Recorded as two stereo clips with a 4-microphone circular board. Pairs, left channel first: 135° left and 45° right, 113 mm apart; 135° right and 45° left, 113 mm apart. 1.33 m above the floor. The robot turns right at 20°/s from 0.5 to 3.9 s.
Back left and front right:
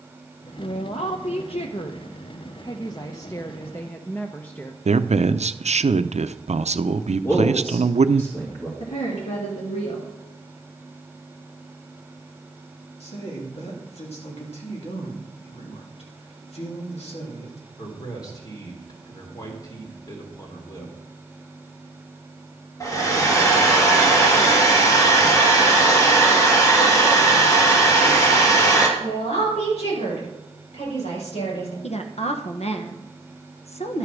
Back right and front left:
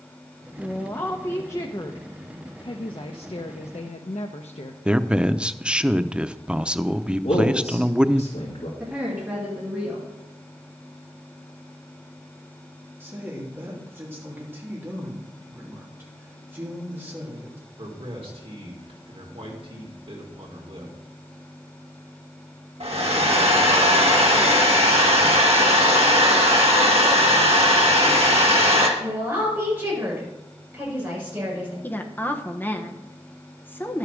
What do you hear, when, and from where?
0.6 s a woman speaking: 145° left, 0.7 m; by 4.8 s 150° right, 0.7 m
4.8 s a man speaking: 35° right, 0.5 m
7.2 s a man speaking: 160° right, 2.5 m
8.8 s a woman speaking: 120° left, 2 m
13.0 s a man speaking: 115° left, 3 m
17.8 s a man speaking: 80° left, 3.5 m
22.8 s a hair dryer: 75° left, 2 m
29.0 s a woman speaking: 115° left, 5.5 m
31.8 s a woman speaking: 155° left, 1.3 m